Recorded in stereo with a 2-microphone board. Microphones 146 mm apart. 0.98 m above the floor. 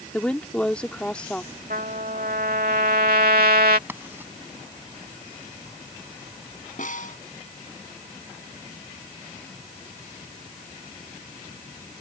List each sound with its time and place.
0.1 s a woman speaking: 5° left (ahead or behind)
1.7 s a trumpet: 75° right (ahead or behind)
3.9 s writing: 15° right (ahead or behind)
6.8 s a snare drum: 60° left (ahead or behind)